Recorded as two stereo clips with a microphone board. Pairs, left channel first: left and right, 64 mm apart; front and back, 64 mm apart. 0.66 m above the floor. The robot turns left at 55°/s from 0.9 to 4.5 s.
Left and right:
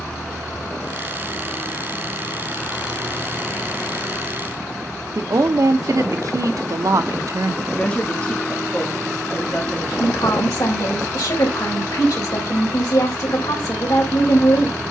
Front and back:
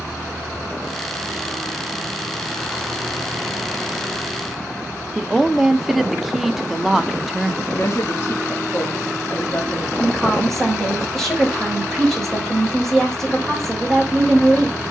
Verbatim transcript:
The old man fitted the key to the lock and turned to thread the teacup full. What about them? On calm Sundays, the sugar-plowing preaches like an enthusiastic apostle without needing a leaf.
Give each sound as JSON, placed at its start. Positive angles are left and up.
{"t": 5.2, "sound": "a woman speaking", "azimuth_deg": -90, "distance_m": 1.1}
{"t": 7.7, "sound": "a woman speaking", "azimuth_deg": 30, "distance_m": 1.6}
{"t": 10.0, "sound": "a woman speaking", "azimuth_deg": 90, "distance_m": 3.5}